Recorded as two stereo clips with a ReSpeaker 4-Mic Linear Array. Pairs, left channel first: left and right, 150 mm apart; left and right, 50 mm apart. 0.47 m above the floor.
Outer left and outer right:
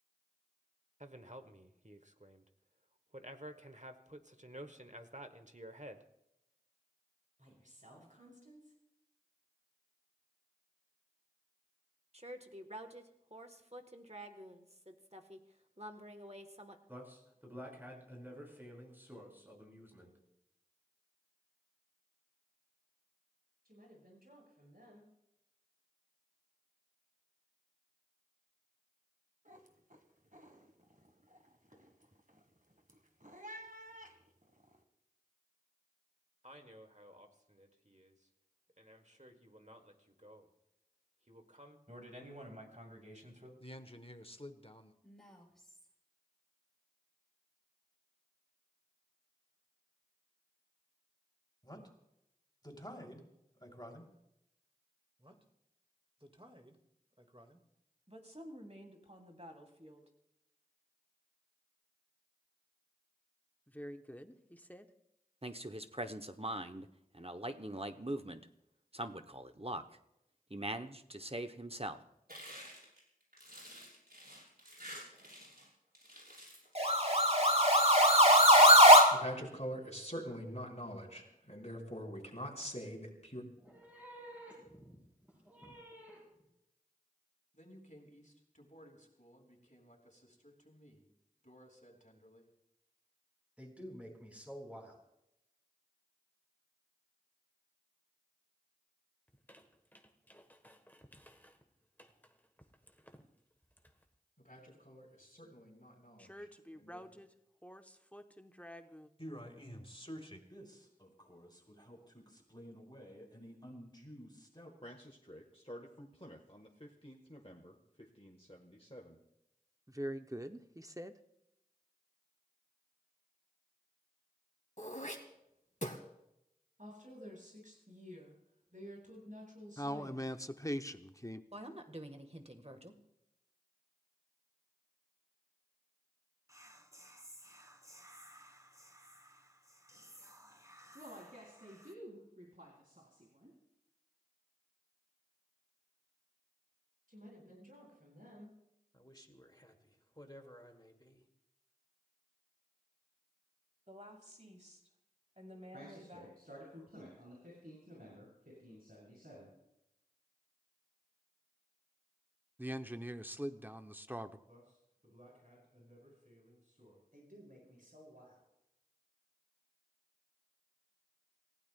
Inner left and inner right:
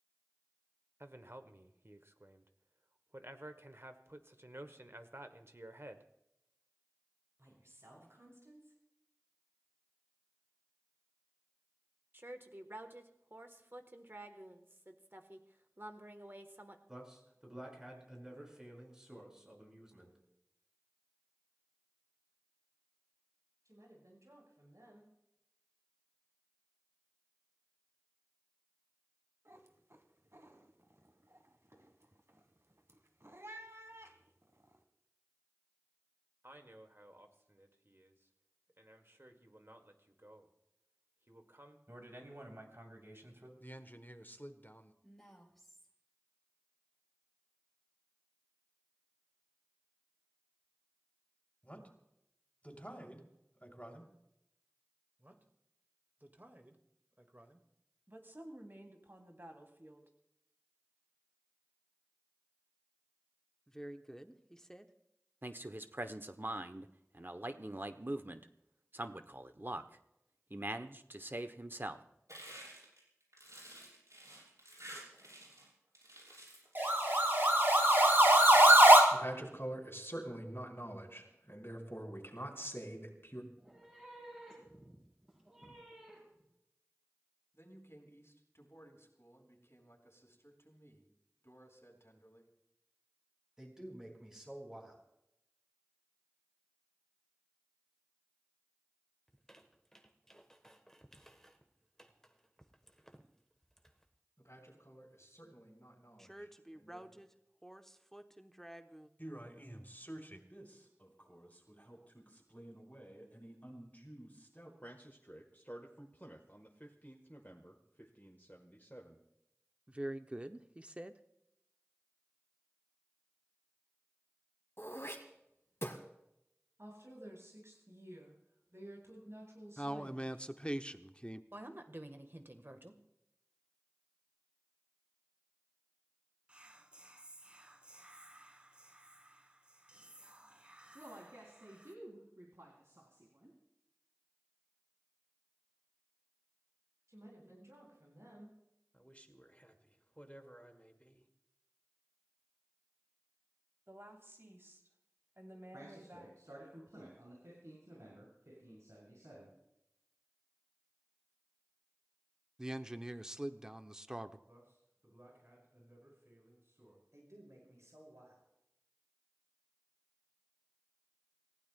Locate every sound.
1.0 s a man speaking: 55° right (ahead or behind), 1.2 m
7.4 s a woman speaking: 55° right (ahead or behind), 7 m
12.1 s a woman speaking: 45° right (ahead or behind), 1.3 m
16.9 s a man speaking: 15° right (ahead or behind), 5.5 m
23.6 s a woman speaking: 85° right, 8 m
29.4 s a cat meowing: 60° right (ahead or behind), 1.8 m
36.4 s a man speaking: 50° right (ahead or behind), 1.9 m
41.9 s a man speaking: 55° right (ahead or behind), 3 m
43.6 s a man speaking: 40° left (ahead or behind), 1.2 m
45.0 s a woman speaking: 5° left (ahead or behind), 7.5 m
51.6 s a man speaking: 25° left (ahead or behind), 2.5 m
55.2 s a man speaking: 35° right (ahead or behind), 1.9 m
58.1 s a woman speaking: 45° right (ahead or behind), 3 m
63.7 s a woman speaking: 10° left (ahead or behind), 0.9 m
65.4 s a man speaking: 40° right (ahead or behind), 0.9 m
72.3 s crushing: 90° right, 7 m
76.8 s a siren: 45° right (ahead or behind), 5.5 m; by 79.0 s 50° right (ahead or behind), 3.5 m
79.1 s a man speaking: 45° left (ahead or behind), 4 m
83.5 s a cat meowing: 10° right (ahead or behind), 6 m
87.5 s a man speaking: 55° left (ahead or behind), 4.5 m
93.6 s a man speaking: 10° right (ahead or behind), 4 m
99.3 s a squeak: 10° left (ahead or behind), 1.3 m
104.4 s a man speaking: 60° left (ahead or behind), 3.5 m
106.2 s a woman speaking: 10° left (ahead or behind), 1.0 m
109.2 s a man speaking: 35° left (ahead or behind), 2.5 m
110.5 s a man speaking: 30° left (ahead or behind), 6.5 m
114.8 s a man speaking: 40° left (ahead or behind), 1.4 m
119.9 s a woman speaking: 20° right (ahead or behind), 0.7 m
124.8 s throat clearing: 55° left (ahead or behind), 2 m
126.8 s a woman speaking: 60° right (ahead or behind), 8.5 m
129.8 s a man speaking: 20° left (ahead or behind), 0.7 m
131.5 s a woman speaking: 45° right (ahead or behind), 1.5 m
136.5 s whispering: 20° right (ahead or behind), 1.0 m
140.9 s a woman speaking: 65° right (ahead or behind), 3.5 m
147.1 s a woman speaking: 70° right (ahead or behind), 9.5 m
148.9 s a man speaking: 25° left (ahead or behind), 1.9 m
153.9 s a woman speaking: 50° right (ahead or behind), 3 m
155.7 s a man speaking: 80° right, 6.5 m
162.6 s a man speaking: 15° right (ahead or behind), 0.8 m
164.5 s a man speaking: 55° right (ahead or behind), 5.5 m
167.1 s a man speaking: 70° right (ahead or behind), 7 m